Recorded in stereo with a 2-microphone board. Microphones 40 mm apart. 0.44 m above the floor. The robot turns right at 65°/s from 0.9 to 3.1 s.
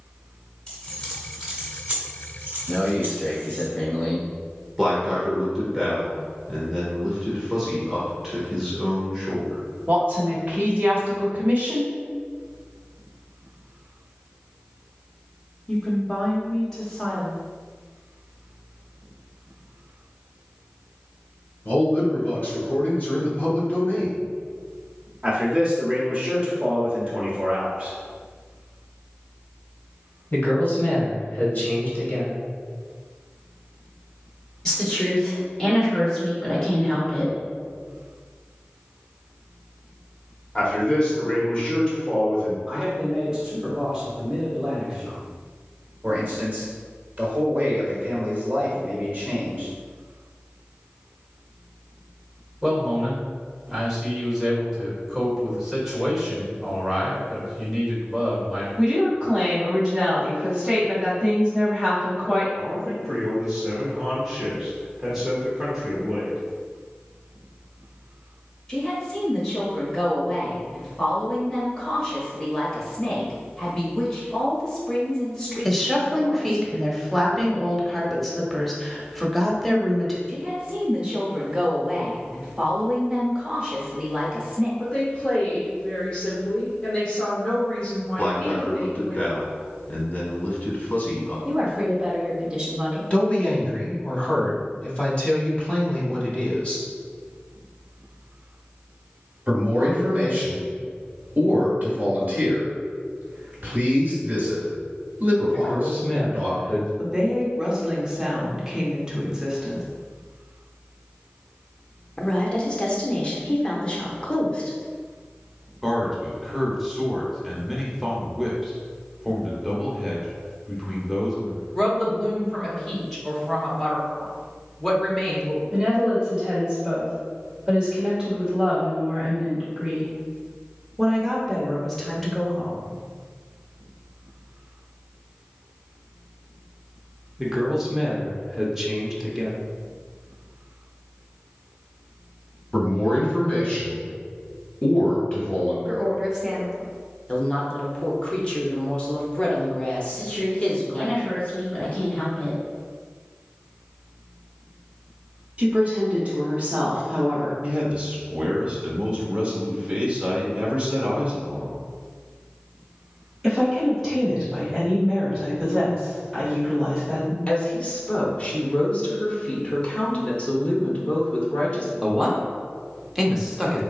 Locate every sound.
0.7 s keys jangling: 25° left (ahead or behind), 1.4 m; by 3.7 s 60° right (ahead or behind), 1.4 m
2.7 s a man speaking: 5° right (ahead or behind), 2.0 m; by 4.3 s 20° left (ahead or behind), 2.0 m
4.8 s a man speaking: 10° right (ahead or behind), 0.9 m
9.9 s a woman speaking: 40° right (ahead or behind), 1.3 m
15.7 s a woman speaking: 15° left (ahead or behind), 0.7 m
21.6 s a man speaking: 40° left (ahead or behind), 1.8 m
25.2 s a man speaking: 25° right (ahead or behind), 0.9 m
30.3 s a man speaking: 40° left (ahead or behind), 1.1 m
34.6 s a woman speaking: 15° left (ahead or behind), 1.5 m
40.5 s a man speaking: 25° left (ahead or behind), 1.1 m
42.7 s a man speaking: 20° right (ahead or behind), 1.4 m
46.0 s a man speaking: 45° right (ahead or behind), 1.5 m
52.6 s a man speaking: 10° right (ahead or behind), 1.7 m
58.8 s a woman speaking: 5° right (ahead or behind), 1.6 m
62.5 s a man speaking: 5° right (ahead or behind), 1.1 m
68.7 s a woman speaking: 10° left (ahead or behind), 1.5 m
75.7 s a woman speaking: centre (ahead or behind), 0.8 m
80.3 s a woman speaking: 20° right (ahead or behind), 1.2 m
84.8 s a woman speaking: 20° left (ahead or behind), 1.1 m
88.2 s a man speaking: 45° left (ahead or behind), 1.0 m
91.5 s a woman speaking: 20° right (ahead or behind), 0.9 m
93.1 s a man speaking: 25° left (ahead or behind), 0.8 m
99.5 s a man speaking: 45° right (ahead or behind), 1.7 m
105.5 s a man speaking: 35° left (ahead or behind), 1.3 m
107.0 s a woman speaking: 20° right (ahead or behind), 0.8 m
112.2 s a woman speaking: 25° left (ahead or behind), 0.7 m
115.8 s a man speaking: 5° right (ahead or behind), 0.9 m
121.7 s a woman speaking: 10° left (ahead or behind), 1.0 m
125.7 s a woman speaking: 20° right (ahead or behind), 1.5 m
131.0 s a woman speaking: 5° left (ahead or behind), 0.8 m
137.4 s a man speaking: 10° right (ahead or behind), 0.7 m
142.7 s a man speaking: 25° left (ahead or behind), 1.1 m
145.8 s a woman speaking: 10° right (ahead or behind), 1.0 m
147.3 s a woman speaking: 25° left (ahead or behind), 0.9 m
150.0 s a woman speaking: 30° left (ahead or behind), 1.4 m
155.6 s a woman speaking: 35° right (ahead or behind), 0.9 m
157.6 s a man speaking: 30° right (ahead or behind), 0.9 m
163.4 s a woman speaking: centre (ahead or behind), 1.5 m
167.5 s a woman speaking: 30° left (ahead or behind), 0.9 m
172.0 s a man speaking: 10° right (ahead or behind), 0.8 m